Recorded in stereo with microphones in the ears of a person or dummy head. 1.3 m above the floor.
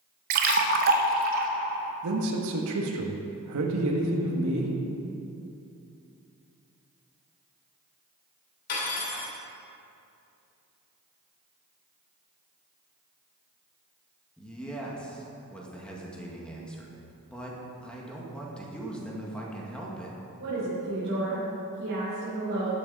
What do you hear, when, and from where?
0.3 s a splash: 50° right (ahead or behind), 1.0 m
2.0 s a man speaking: 85° right, 1.6 m
8.7 s cutlery clinking: 60° left (ahead or behind), 3 m
14.4 s a man speaking: 5° left (ahead or behind), 1.9 m
20.4 s a woman speaking: 60° right (ahead or behind), 4 m